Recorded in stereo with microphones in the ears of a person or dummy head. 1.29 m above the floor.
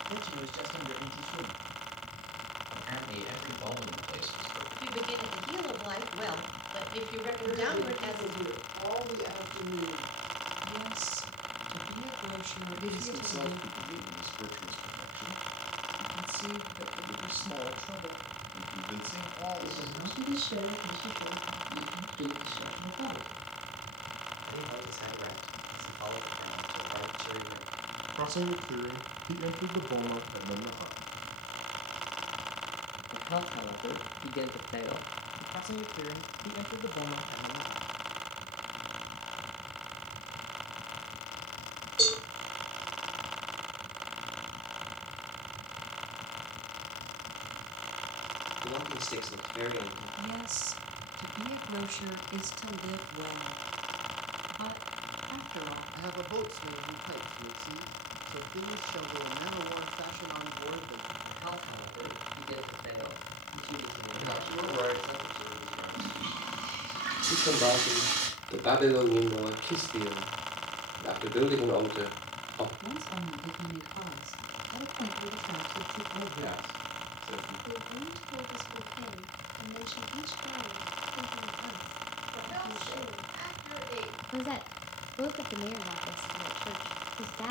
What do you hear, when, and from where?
0.1 s a man speaking: 60° right (ahead or behind), 1.1 m
2.7 s a man speaking: 10° right (ahead or behind), 4 m
4.7 s a woman speaking: 5° right (ahead or behind), 3 m
7.4 s a woman speaking: 75° right (ahead or behind), 3 m
10.6 s a woman speaking: 35° right (ahead or behind), 2 m
12.7 s a man speaking: 15° right (ahead or behind), 1.9 m
19.6 s a man speaking: 80° right, 2 m
24.4 s a man speaking: 80° right, 4.5 m
28.1 s a man speaking: 85° right, 0.8 m
33.1 s a man speaking: 55° left (ahead or behind), 1.1 m
35.5 s a man speaking: 65° left (ahead or behind), 0.8 m
42.0 s a cowbell: 25° right (ahead or behind), 1.7 m
48.6 s a man speaking: centre (ahead or behind), 3 m
50.2 s a woman speaking: 70° right (ahead or behind), 1.3 m
55.9 s a man speaking: 75° right (ahead or behind), 0.7 m
61.2 s a man speaking: 80° right, 3.5 m
64.1 s a man speaking: 50° right (ahead or behind), 3 m
65.9 s a toilet flushing: 65° right (ahead or behind), 1.6 m
67.3 s a man speaking: 15° right (ahead or behind), 3.5 m
72.8 s a woman speaking: 85° right, 4 m
76.1 s a man speaking: 35° right (ahead or behind), 2.5 m
77.6 s a woman speaking: 80° right, 4 m
82.3 s a woman speaking: 65° right (ahead or behind), 3.5 m
84.3 s a woman speaking: 5° left (ahead or behind), 0.5 m